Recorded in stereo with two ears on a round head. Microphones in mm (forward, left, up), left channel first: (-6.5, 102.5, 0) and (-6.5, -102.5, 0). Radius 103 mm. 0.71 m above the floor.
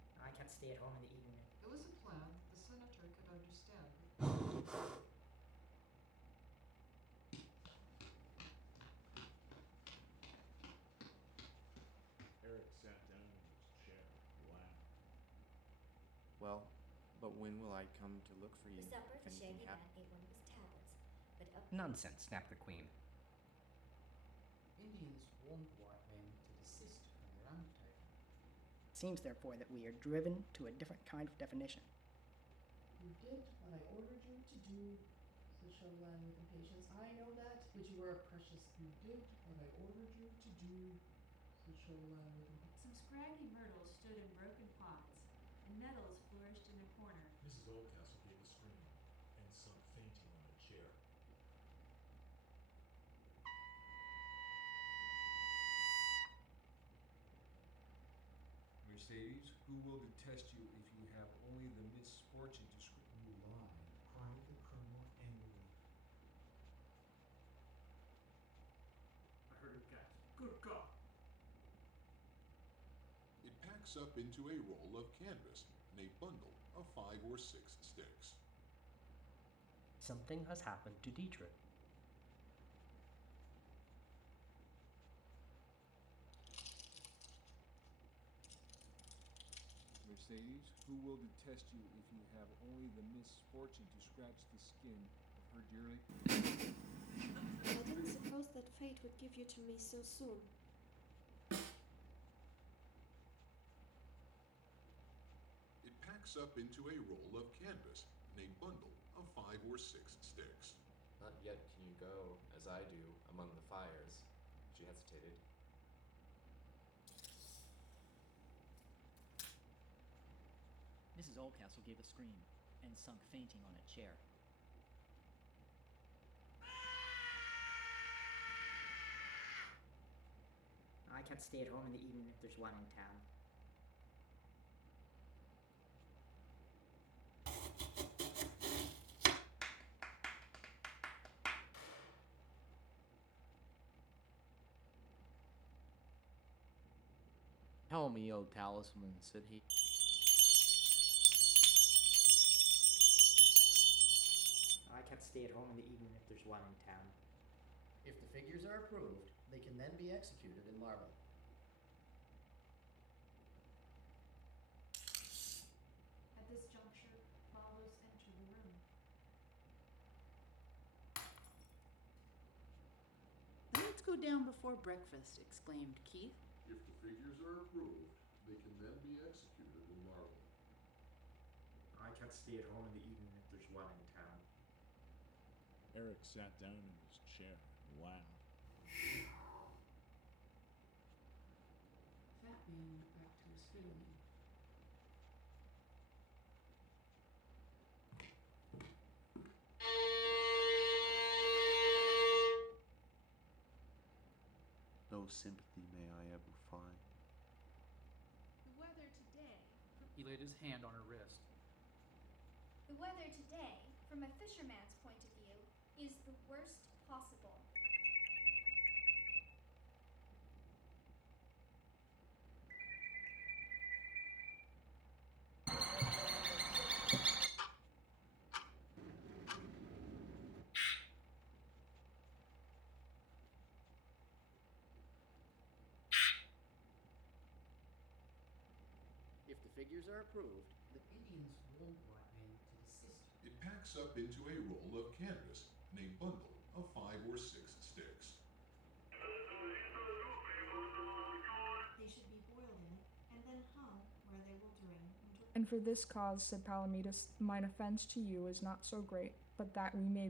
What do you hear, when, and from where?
0.2 s a man speaking: 55° left (ahead or behind), 3 m
1.6 s a woman speaking: 80° right, 6 m
4.2 s breathing: 5° right (ahead or behind), 1.2 m
7.3 s running footsteps: 80° left, 7 m; by 12.3 s 60° left (ahead or behind), 9.5 m
12.4 s a man speaking: 60° right (ahead or behind), 2 m
16.4 s a man speaking: 25° right (ahead or behind), 0.9 m
18.8 s a woman speaking: 35° right (ahead or behind), 3 m
21.7 s a man speaking: 5° right (ahead or behind), 1.2 m
24.8 s a man speaking: 20° right (ahead or behind), 3 m
28.9 s a man speaking: centre (ahead or behind), 0.8 m
33.0 s a woman speaking: 20° right (ahead or behind), 4 m
38.8 s a woman speaking: 30° right (ahead or behind), 4.5 m
42.8 s a woman speaking: 65° left (ahead or behind), 4.5 m
47.4 s a man speaking: 25° left (ahead or behind), 6 m
53.5 s a trumpet: 75° right (ahead or behind), 1.0 m
58.8 s a man speaking: 55° left (ahead or behind), 2 m
63.1 s a man speaking: 75° right (ahead or behind), 3.5 m
69.5 s a man speaking: 65° left (ahead or behind), 9 m
73.4 s a man speaking: 25° right (ahead or behind), 1.6 m
80.0 s a woman speaking: 5° left (ahead or behind), 1.3 m
86.3 s a pop: 30° left (ahead or behind), 1.2 m
90.0 s a man speaking: 20° right (ahead or behind), 1.1 m
96.1 s laughter: 30° right (ahead or behind), 0.6 m
97.8 s a woman speaking: 30° left (ahead or behind), 1.5 m
101.5 s a snare drum: 75° right (ahead or behind), 3 m
105.8 s a man speaking: 75° right (ahead or behind), 1.7 m
111.2 s a man speaking: 20° left (ahead or behind), 2.5 m
117.1 s tape being pulled: 65° left (ahead or behind), 9.5 m
121.2 s a man speaking: 5° right (ahead or behind), 0.8 m
126.6 s a scream: 70° left (ahead or behind), 6 m
131.1 s a man speaking: 50° left (ahead or behind), 1.2 m
137.5 s chopping: 40° right (ahead or behind), 1.3 m
139.6 s a clap: 5° left (ahead or behind), 1.6 m
141.7 s a gunshot: 65° left (ahead or behind), 2 m
147.9 s a man speaking: centre (ahead or behind), 0.5 m
149.7 s a bell: 80° right, 0.9 m
154.9 s a man speaking: 35° left (ahead or behind), 1.4 m
158.0 s a man speaking: 45° right (ahead or behind), 3 m
164.9 s tape being pulled: 60° right (ahead or behind), 4.5 m
166.4 s a woman speaking: 60° left (ahead or behind), 6.5 m
171.2 s breaking glass: 85° left, 2.5 m
173.7 s a woman speaking: 50° left (ahead or behind), 1.2 m
176.7 s a man speaking: 70° left (ahead or behind), 8.5 m
181.9 s a man speaking: 60° right (ahead or behind), 7.5 m
185.9 s a man speaking: 25° left (ahead or behind), 0.6 m
188.6 s a hiss: 85° left, 4.5 m
192.3 s a woman speaking: 65° left (ahead or behind), 9.5 m
198.1 s footsteps: 80° left, 3.5 m; by 199.5 s 75° left (ahead or behind), 3.5 m
199.8 s a violin: 40° left (ahead or behind), 1.1 m
205.1 s a man speaking: 5° left (ahead or behind), 0.7 m
208.7 s a woman speaking: 60° left (ahead or behind), 1.5 m
210.2 s a man speaking: 10° right (ahead or behind), 1.4 m
212.9 s a woman speaking: 10° left (ahead or behind), 4.5 m
217.8 s an alarm: 15° left (ahead or behind), 0.5 m
222.7 s an alarm: 65° right (ahead or behind), 4.5 m
225.7 s a bird: 5° right (ahead or behind), 1.2 m
227.6 s ticking: 60° left (ahead or behind), 0.7 m
229.0 s a sliding door: 50° right (ahead or behind), 1.1 m
230.7 s a bird: 55° left (ahead or behind), 1.5 m
236.1 s a bird: 60° left (ahead or behind), 0.8 m
239.5 s a man speaking: 55° right (ahead or behind), 1.2 m
241.1 s a man speaking: 80° left, 7.5 m
243.4 s a man speaking: 40° right (ahead or behind), 5.5 m
249.1 s singing: 80° right, 6.5 m
252.0 s a woman speaking: 80° left, 8 m
255.6 s a woman speaking: 5° left (ahead or behind), 0.6 m